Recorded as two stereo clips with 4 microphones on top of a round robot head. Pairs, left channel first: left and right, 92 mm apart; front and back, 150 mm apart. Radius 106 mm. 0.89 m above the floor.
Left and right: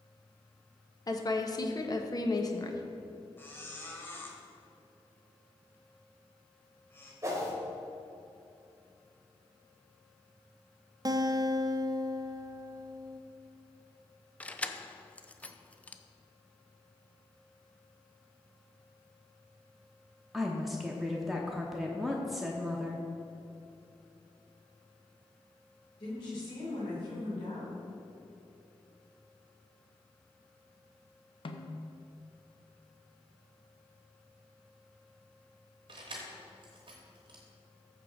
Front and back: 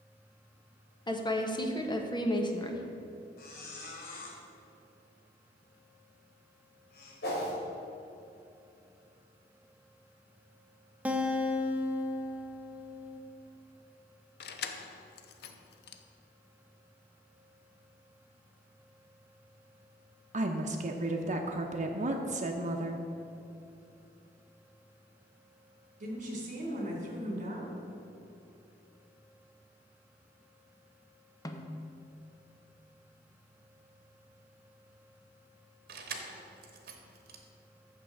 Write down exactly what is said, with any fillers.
as by a secret of Freemasonry. I must get rid of that carpet at once, said Mother. Didn't you see him when I threw him down?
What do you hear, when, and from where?
1.1 s a woman speaking: 55° left, 1.3 m
3.4 s a squeak: 25° left, 2 m
7.2 s a whoosh: 30° right, 2.5 m
11.1 s a guitar: 105° right, 0.8 m
14.4 s keys jangling: 15° left, 0.7 m
20.3 s a woman speaking: 175° right, 0.8 m
26.0 s a woman speaking: 145° left, 3 m
31.4 s a snare drum: 70° left, 0.9 m
35.9 s keys jangling: 145° right, 0.8 m